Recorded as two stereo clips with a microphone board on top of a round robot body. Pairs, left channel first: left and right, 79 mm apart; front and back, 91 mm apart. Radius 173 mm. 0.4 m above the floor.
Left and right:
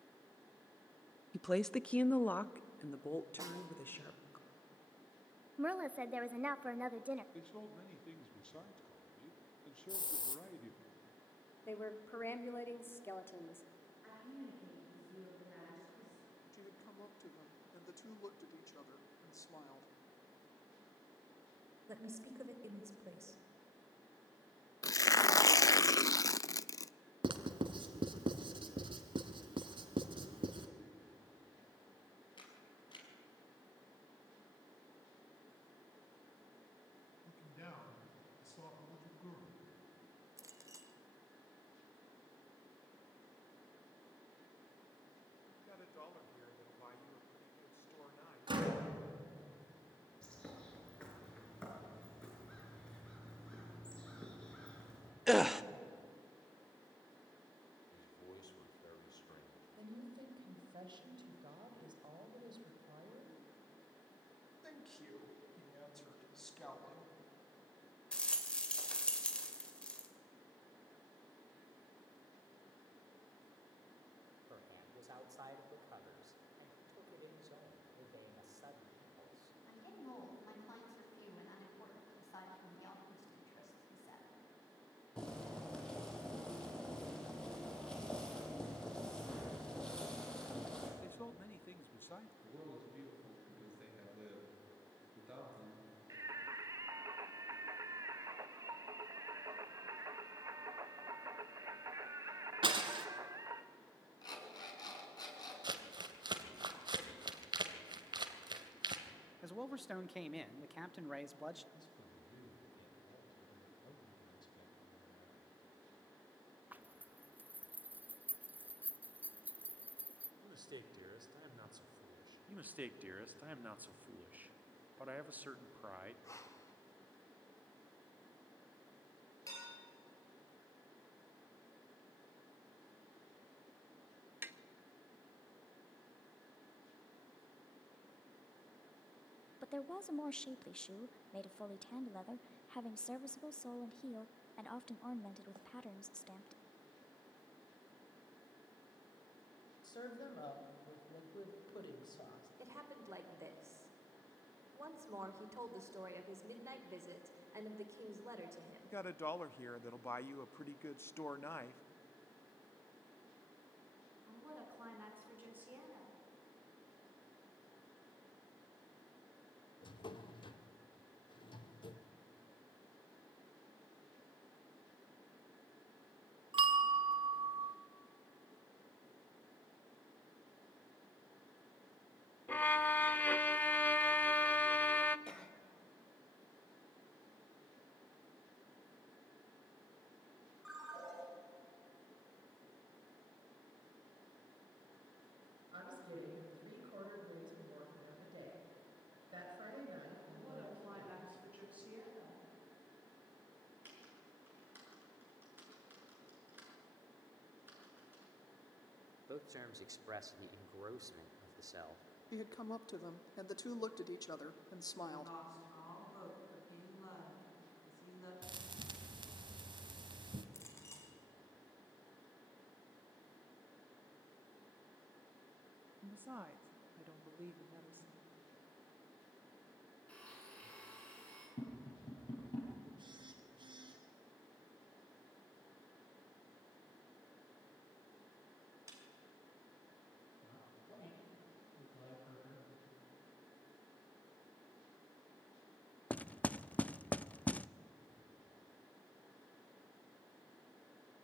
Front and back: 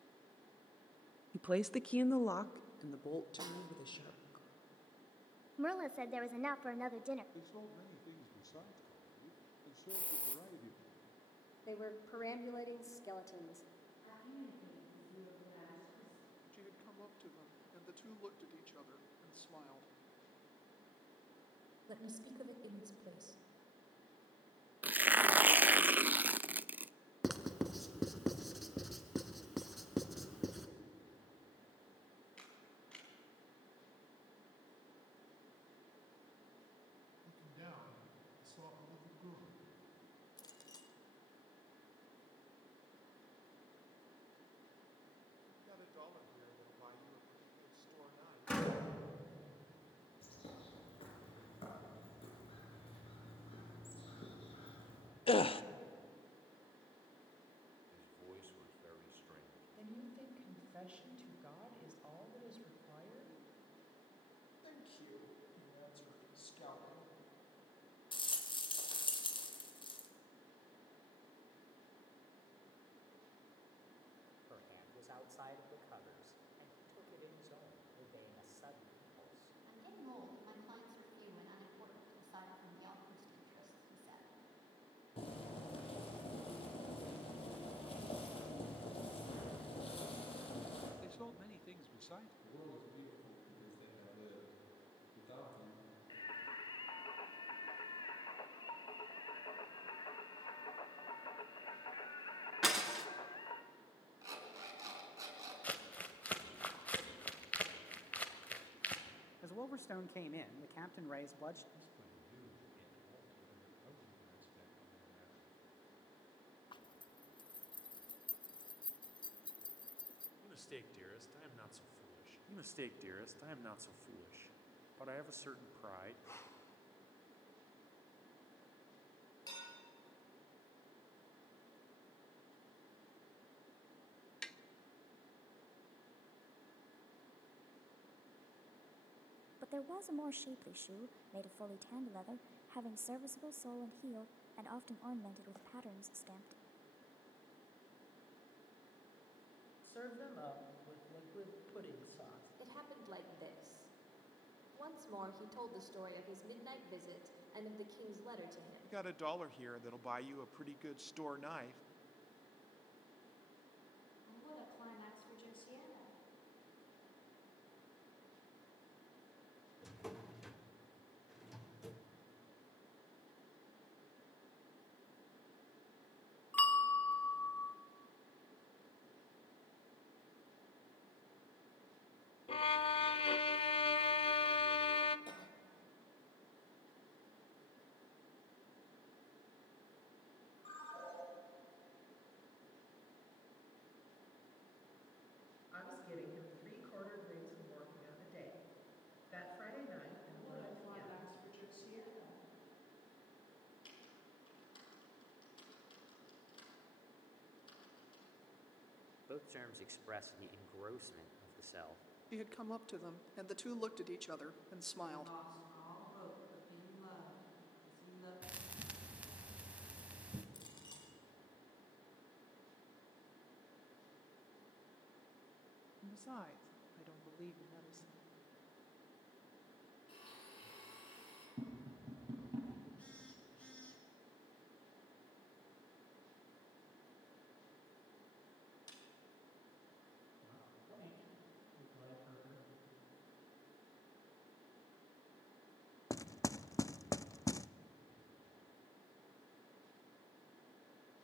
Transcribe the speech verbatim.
He placed the key in the lock, and the bolt turned with a sharp click. Merlin said there was enough for another dinner. They sold many things besides coffee, and served a variety of things. They were perambulating skeletons. She had come up to them, and the two looked at each other and smiled. Let me speak of it in its place. Looking down, I saw a little girl. Got a dollar here that'll buy you a pretty good store knife. Ugh. His voice was very strange. And you think confession to God is all that is required? Thank you, he answered, scowling. Her hand was outside of the covers, and he took it in his own, obeying a sudden impulse. I'm getting old. My clients are few and unimportant, aside from the author's interests, he said. They sold many things besides. The world is beautiful because they have lived. Without them, As Wolverstone came in, the captain raised bludgeons. You mistake, dearest. I am not so foolish. You mistake, dearest. I am not so foolish. But I have a certain pride. But there was a more shapely shoe, made of fully tanned leather, having serviceable sole and heel, and often ornamented with patterns stamped. Serve them up with liquid pudding sauce. It happened like this. Once more, he told the story of his midnight visit and of the king's letter to him. Got a dollar here that'll buy you a pretty good store knife. And what a climax for Josiana. I was getting him three-quarter days of work every day. That Friday night, and what a climax for Josiana. Both terms expressed the engrossment of the self. He had come up to them, and the two looked at each other and smiled. He lost all hope of being loved as he loved him. And besides, I don't believe in medicine.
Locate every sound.
1.3 s a woman speaking: 170° right, 0.8 m; by 4.4 s 30° left, 2 m
3.4 s a snare drum: 135° right, 2 m
5.6 s a woman speaking: 120° right, 1.1 m
7.3 s a man speaking: 15° left, 1.5 m
9.9 s a hiss: 75° left, 1.4 m
11.7 s a woman speaking: 40° left, 1.9 m
14.0 s a woman speaking: 5° right, 7.5 m
16.5 s a woman speaking: 70° left, 1.8 m
21.9 s a woman speaking: 140° right, 2.5 m
24.8 s tearing paper: 115° left, 0.5 m
27.2 s writing: 90° right, 1.5 m
32.4 s a camera shutter: 80° left, 5 m
37.2 s a man speaking: 140° left, 5.5 m
40.4 s a clink: 40° right, 1.8 m
45.6 s a man speaking: 150° left, 2.5 m
48.5 s a door slam: 75° right, 5 m
50.2 s a bird: 10° left, 6.5 m
55.3 s a gasp: 5° right, 0.9 m
57.9 s a man speaking: 115° left, 3 m
59.8 s a woman speaking: 100° right, 4 m
64.6 s a woman speaking: 5° left, 4.5 m
68.1 s a rattle: 15° left, 3 m
74.5 s a man speaking: 130° right, 3 m
79.7 s a woman speaking: 140° left, 4.5 m
85.2 s boiling: 10° left, 5 m
91.0 s a man speaking: 65° left, 1.4 m
92.4 s a man speaking: 15° right, 7.5 m
96.1 s singing: 40° right, 1.0 m
102.6 s breaking glass: 95° right, 2.0 m
104.2 s an alarm clock: 125° left, 4 m
105.6 s crumpling: 75° right, 2 m
109.4 s a man speaking: 5° right, 1.2 m
111.7 s a man speaking: 110° left, 3.5 m
116.7 s a zipper: 25° right, 0.7 m
120.4 s a man speaking: 90° right, 2.5 m
122.5 s a man speaking: 145° right, 1.3 m
126.2 s breathing: 55° left, 1.9 m
129.5 s dishes clattering: 45° left, 9 m
134.4 s tapping: 75° right, 1.2 m
139.6 s a woman speaking: 155° left, 0.8 m
145.6 s a bird: 95° right, 1.8 m
149.8 s a woman speaking: 70° left, 3.5 m
152.6 s a woman speaking: 140° right, 2.5 m
158.8 s a man speaking: 95° left, 0.9 m
164.3 s a woman speaking: 25° right, 5.5 m
169.8 s a drawer: 95° left, 1.1 m
176.5 s a bell: 75° right, 0.7 m
182.5 s a violin: 20° left, 0.5 m
185.3 s a cough: 15° left, 2.5 m
190.7 s a ringtone: straight ahead, 6.5 m
195.7 s a woman speaking: 70° right, 7.5 m
200.2 s a woman speaking: 20° right, 8 m
203.8 s typing on a keyboard: 25° right, 6.5 m
209.3 s a man speaking: 120° right, 1.4 m
212.3 s a woman speaking: 85° left, 1.3 m
215.1 s a woman speaking: 45° left, 7.5 m
218.4 s a thud: 105° right, 1.7 m
220.5 s a clink: 35° left, 4 m
226.0 s a woman speaking: 70° right, 1.5 m
230.1 s a blender: 15° left, 7 m
231.6 s tapping: 125° left, 7 m
233.0 s a phone buzzing: 75° right, 3 m
238.9 s a snare drum: 40° right, 4.5 m
240.4 s a man speaking: 120° left, 9 m
246.1 s knocking: 25° left, 0.6 m